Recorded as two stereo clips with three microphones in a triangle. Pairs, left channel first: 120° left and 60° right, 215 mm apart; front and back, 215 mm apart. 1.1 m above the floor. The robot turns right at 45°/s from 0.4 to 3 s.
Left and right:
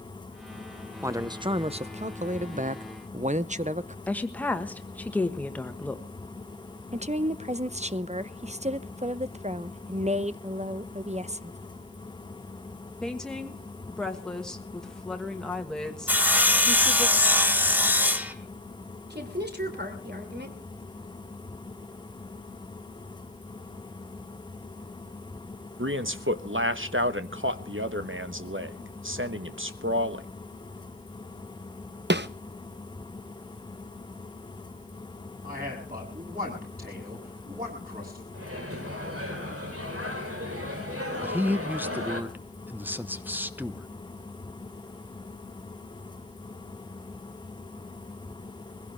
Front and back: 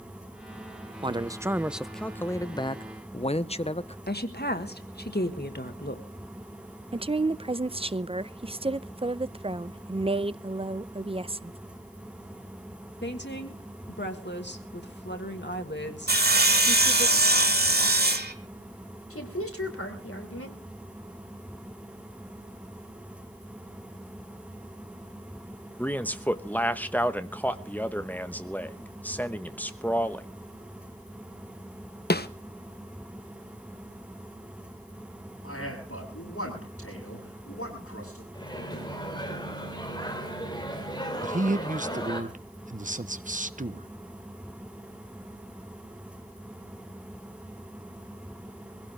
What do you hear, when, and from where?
1.0 s a man speaking: 125° right, 0.6 m; by 4.0 s 40° right, 0.6 m
4.1 s a woman speaking: 35° left, 1.5 m
6.9 s a woman speaking: 115° right, 0.6 m
13.0 s a woman speaking: 30° left, 1.6 m
16.1 s sawing: 140° right, 1.4 m
19.1 s a woman speaking: 15° right, 3 m
25.8 s a man speaking: 80° right, 1.1 m
32.1 s a snare drum: 35° right, 0.7 m
35.4 s a man speaking: 10° right, 7.5 m
38.3 s a microwave: 70° right, 2.5 m
41.2 s a man speaking: 140° right, 0.8 m